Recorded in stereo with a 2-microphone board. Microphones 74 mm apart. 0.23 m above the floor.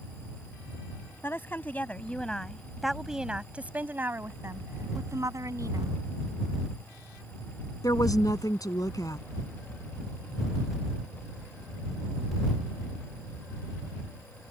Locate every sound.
1.2 s a woman speaking: 30° left (ahead or behind); by 5.9 s 55° right (ahead or behind)
7.8 s a woman speaking: 55° left (ahead or behind)